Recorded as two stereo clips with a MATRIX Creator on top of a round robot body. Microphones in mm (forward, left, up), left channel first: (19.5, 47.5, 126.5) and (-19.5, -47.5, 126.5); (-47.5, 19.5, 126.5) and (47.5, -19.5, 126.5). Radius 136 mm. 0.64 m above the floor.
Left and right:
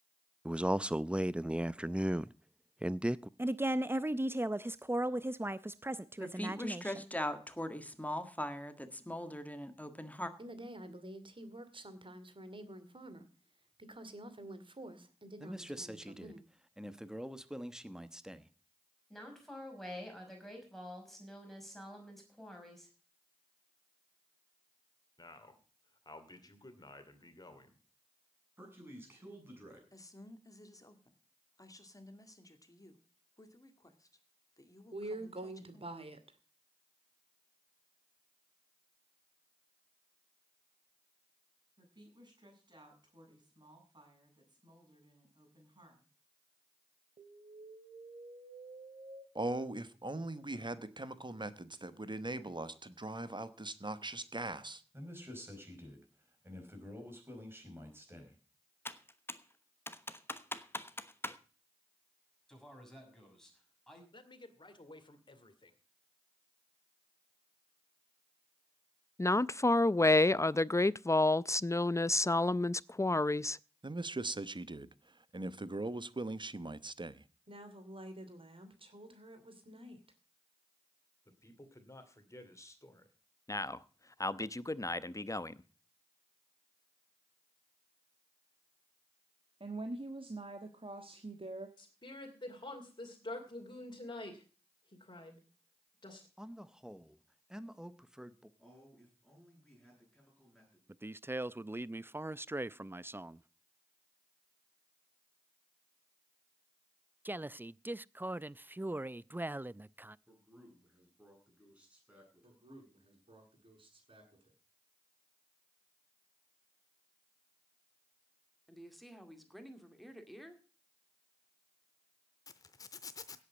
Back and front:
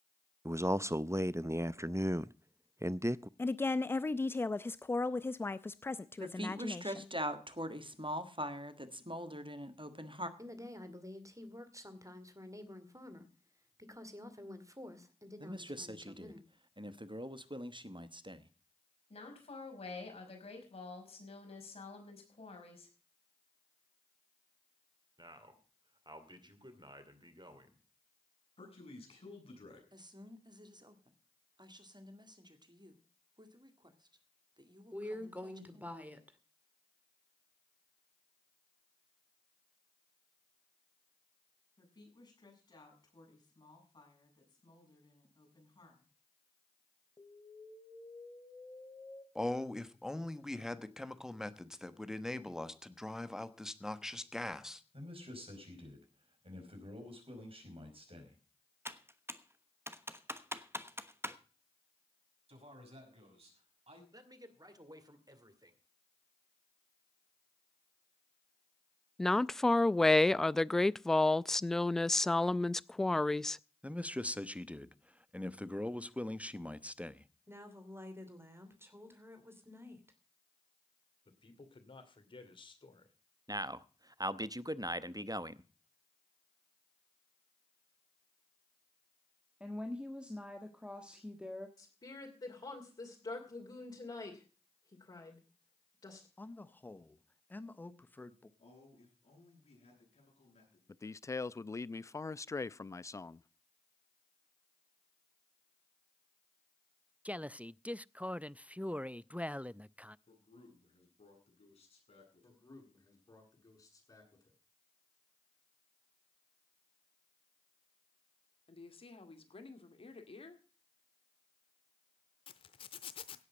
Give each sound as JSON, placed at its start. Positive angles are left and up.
{"t": 0.5, "sound": "a man speaking", "azimuth_deg": -45, "distance_m": 0.5}
{"t": 3.4, "sound": "a woman speaking", "azimuth_deg": -160, "distance_m": 0.7}
{"t": 6.2, "sound": "a woman speaking", "azimuth_deg": -5, "distance_m": 1.8}
{"t": 10.4, "sound": "a woman speaking", "azimuth_deg": -80, "distance_m": 2.0}
{"t": 15.4, "sound": "a man speaking", "azimuth_deg": -30, "distance_m": 1.2}
{"t": 19.1, "sound": "a woman speaking", "azimuth_deg": 155, "distance_m": 6.0}
{"t": 25.2, "sound": "a man speaking", "azimuth_deg": 20, "distance_m": 2.5}
{"t": 28.6, "sound": "a man speaking", "azimuth_deg": 180, "distance_m": 7.5}
{"t": 29.9, "sound": "a woman speaking", "azimuth_deg": 15, "distance_m": 2.5}
{"t": 34.9, "sound": "a woman speaking", "azimuth_deg": -95, "distance_m": 2.5}
{"t": 41.8, "sound": "a woman speaking", "azimuth_deg": -160, "distance_m": 7.0}
{"t": 47.2, "sound": "an explosion", "azimuth_deg": -135, "distance_m": 1.2}
{"t": 49.4, "sound": "a man speaking", "azimuth_deg": -105, "distance_m": 1.4}
{"t": 54.9, "sound": "a man speaking", "azimuth_deg": -45, "distance_m": 5.5}
{"t": 58.9, "sound": "typing on a keyboard", "azimuth_deg": 20, "distance_m": 1.3}
{"t": 62.5, "sound": "a man speaking", "azimuth_deg": -20, "distance_m": 6.5}
{"t": 64.1, "sound": "a man speaking", "azimuth_deg": 30, "distance_m": 2.0}
{"t": 69.2, "sound": "a woman speaking", "azimuth_deg": 75, "distance_m": 0.5}
{"t": 73.8, "sound": "a man speaking", "azimuth_deg": -95, "distance_m": 0.9}
{"t": 77.5, "sound": "a woman speaking", "azimuth_deg": -90, "distance_m": 3.0}
{"t": 81.2, "sound": "a man speaking", "azimuth_deg": 125, "distance_m": 2.5}
{"t": 83.5, "sound": "a man speaking", "azimuth_deg": 20, "distance_m": 0.8}
{"t": 89.6, "sound": "a woman speaking", "azimuth_deg": -100, "distance_m": 1.6}
{"t": 91.8, "sound": "a woman speaking", "azimuth_deg": 110, "distance_m": 2.5}
{"t": 96.4, "sound": "a man speaking", "azimuth_deg": 175, "distance_m": 1.2}
{"t": 98.6, "sound": "a man speaking", "azimuth_deg": 160, "distance_m": 9.5}
{"t": 100.9, "sound": "a man speaking", "azimuth_deg": -165, "distance_m": 0.6}
{"t": 107.2, "sound": "a man speaking", "azimuth_deg": -75, "distance_m": 0.5}
{"t": 110.3, "sound": "a man speaking", "azimuth_deg": 170, "distance_m": 8.0}
{"t": 112.4, "sound": "a man speaking", "azimuth_deg": -150, "distance_m": 6.5}
{"t": 118.7, "sound": "a woman speaking", "azimuth_deg": 155, "distance_m": 2.5}
{"t": 122.5, "sound": "a zipper", "azimuth_deg": 125, "distance_m": 0.6}